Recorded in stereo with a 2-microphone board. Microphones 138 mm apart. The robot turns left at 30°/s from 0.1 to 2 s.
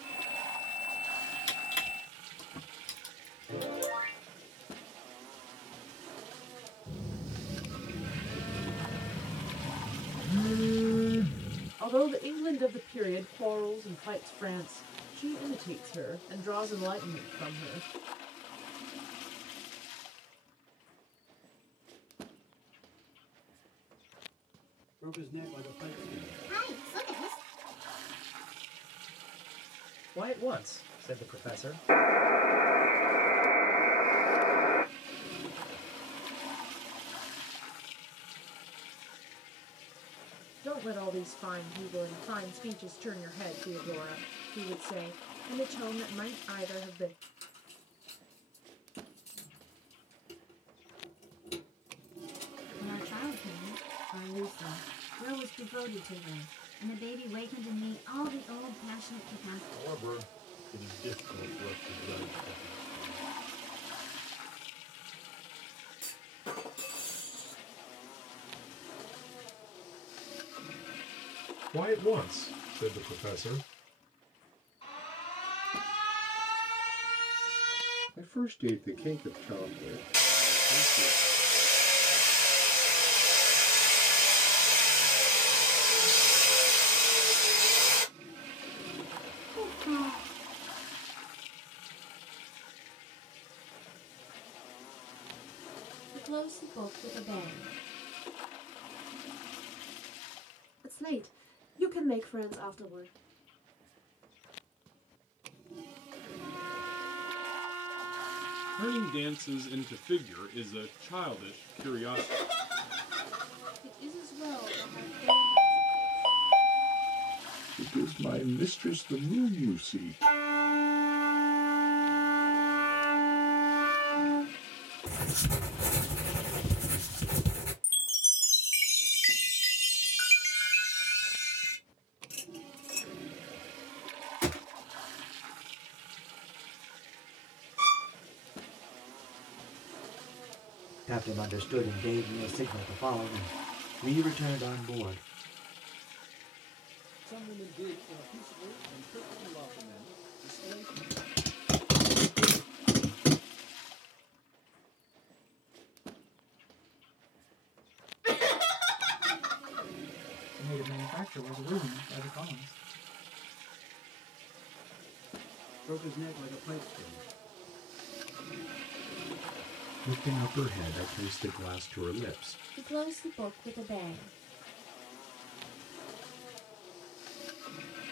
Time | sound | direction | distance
1.5 | crushing | 55° left (ahead or behind) | 1.2 m
3.5 | a piano | 45° right (ahead or behind) | 0.5 m
6.9 | a phone buzzing | 10° left (ahead or behind) | 0.7 m
11.8 | a woman speaking | 20° right (ahead or behind) | 1.1 m
25.0 | a man speaking | 35° left (ahead or behind) | 2.5 m
26.5 | a woman speaking | 15° left (ahead or behind) | 1.2 m
30.1 | a man speaking | 20° left (ahead or behind) | 1.2 m
31.9 | a buzzer | 55° left (ahead or behind) | 1.0 m
40.6 | a woman speaking | centre (ahead or behind) | 1.6 m
47.2 | a squeak | 55° left (ahead or behind) | 1.4 m
52.8 | a woman speaking | 30° left (ahead or behind) | 1.7 m
59.7 | a man speaking | 35° left (ahead or behind) | 1.7 m
66.0 | a clunk | 40° left (ahead or behind) | 1.2 m
71.7 | a man speaking | 20° left (ahead or behind) | 1.7 m
74.8 | an alarm | 40° left (ahead or behind) | 2.5 m
78.2 | a man speaking | 15° left (ahead or behind) | 1.6 m
80.1 | hammering | 15° left (ahead or behind) | 1.8 m
89.5 | a child speaking | 15° right (ahead or behind) | 0.6 m
96.1 | a woman speaking | 40° left (ahead or behind) | 1.7 m
100.8 | a woman speaking | 15° left (ahead or behind) | 1.3 m
106.4 | a trumpet | 15° right (ahead or behind) | 1.1 m
108.8 | a man speaking | 5° left (ahead or behind) | 1.5 m
112.1 | laughter | 25° left (ahead or behind) | 1.3 m
113.8 | a woman speaking | 15° left (ahead or behind) | 1.4 m
115.3 | a chime | 70° right (ahead or behind) | 0.5 m
117.8 | a man speaking | 15° left (ahead or behind) | 1.6 m
120.2 | a flute | 50° left (ahead or behind) | 1.0 m
125.1 | writing | 50° left (ahead or behind) | 2 m
127.8 | a chime | 25° left (ahead or behind) | 0.5 m
132.3 | cutlery clinking | 50° left (ahead or behind) | 1.1 m
134.4 | a gunshot | 15° left (ahead or behind) | 1.2 m
137.8 | a violin | 20° right (ahead or behind) | 0.7 m
141.1 | a man speaking | 10° left (ahead or behind) | 1.7 m
147.3 | a man speaking | 50° left (ahead or behind) | 1.6 m
151.0 | tape being pulled | 15° left (ahead or behind) | 1.1 m
152.4 | crushing | 10° right (ahead or behind) | 0.6 m
158.2 | laughter | 25° left (ahead or behind) | 1.6 m
160.6 | a man speaking | 15° left (ahead or behind) | 1.4 m
165.9 | a man speaking | 20° left (ahead or behind) | 1.5 m
170.1 | a man speaking | 5° left (ahead or behind) | 1.4 m
172.8 | a woman speaking | 40° left (ahead or behind) | 2 m